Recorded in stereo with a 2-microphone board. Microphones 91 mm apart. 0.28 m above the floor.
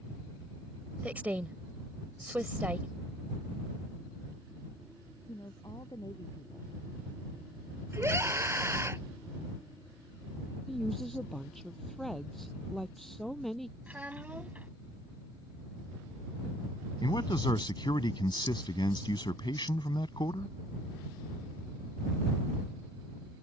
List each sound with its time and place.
1.0 s a woman speaking: 20° right (ahead or behind)
5.3 s a woman speaking: 45° left (ahead or behind)
7.9 s a scream: 30° right (ahead or behind)
10.7 s a woman speaking: centre (ahead or behind)
13.9 s a child speaking: 20° right (ahead or behind)
17.0 s a man speaking: 60° left (ahead or behind)